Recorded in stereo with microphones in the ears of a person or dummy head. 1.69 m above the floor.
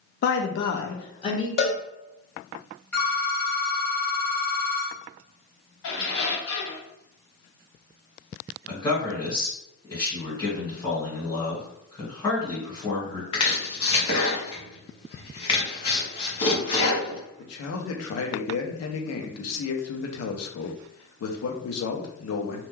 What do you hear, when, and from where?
0.2 s a woman speaking: 50° left (ahead or behind), 0.5 m; by 1.5 s 30° left (ahead or behind), 0.8 m
1.6 s a cowbell: 55° left (ahead or behind), 0.7 m
2.9 s a phone ringing: 5° left (ahead or behind), 1.3 m
5.8 s a squeak: 65° left (ahead or behind), 1.3 m
8.7 s a man speaking: 20° left (ahead or behind), 1.4 m
13.3 s chopping: 25° left (ahead or behind), 0.7 m
17.4 s a man speaking: 80° left, 0.6 m